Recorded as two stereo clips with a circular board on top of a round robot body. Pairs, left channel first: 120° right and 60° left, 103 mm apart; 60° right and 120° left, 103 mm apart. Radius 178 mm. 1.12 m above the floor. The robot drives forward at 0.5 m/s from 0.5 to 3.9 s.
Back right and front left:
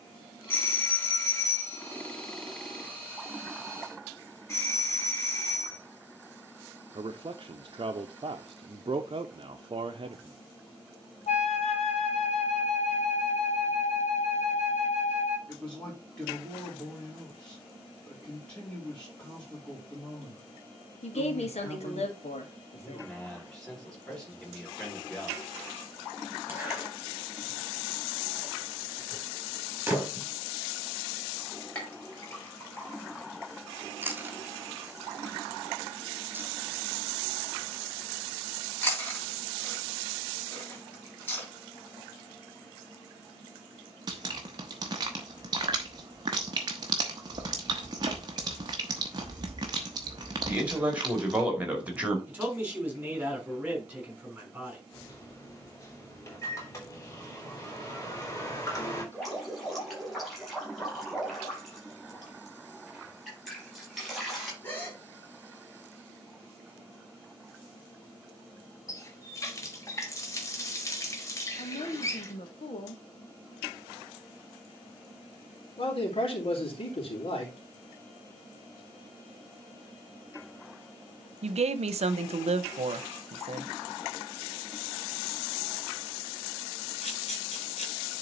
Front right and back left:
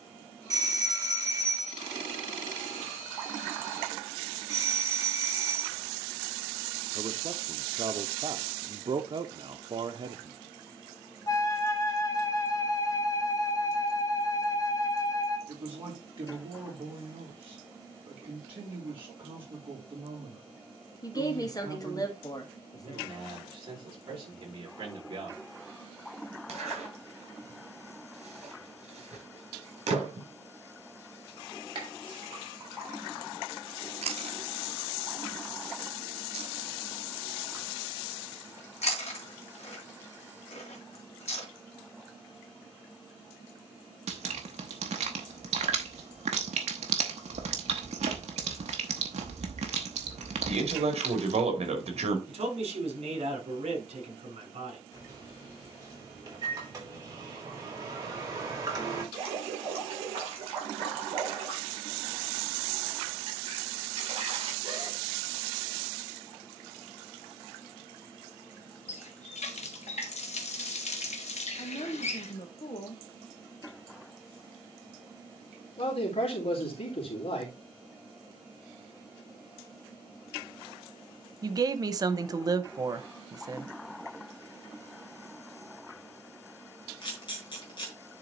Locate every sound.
0.5 s a doorbell: 175° left, 2 m
7.0 s a man speaking: 95° left, 0.8 m
11.3 s a flute: 115° right, 0.7 m
15.5 s a man speaking: 160° left, 4 m
21.0 s a woman speaking: 115° right, 2.0 m
22.7 s a man speaking: 160° left, 6 m
26.5 s a zipper: 135° left, 4 m
31.8 s a clink: 165° left, 4.5 m
34.0 s chewing: 130° left, 1.3 m
38.8 s chewing: 50° right, 2.5 m
44.1 s dripping: 110° left, 0.7 m
50.5 s a man speaking: 140° left, 2.5 m
52.3 s a man speaking: 140° left, 4 m
54.9 s a microwave: 175° left, 4 m
59.1 s dripping: 155° left, 5 m
64.6 s a gasp: 170° left, 3.5 m
68.9 s a running tap: 55° right, 0.6 m
71.6 s a woman speaking: 95° right, 1.1 m
75.8 s a man speaking: 85° right, 2.5 m
81.4 s a woman speaking: 65° left, 0.9 m
87.0 s a camera shutter: 100° right, 1.1 m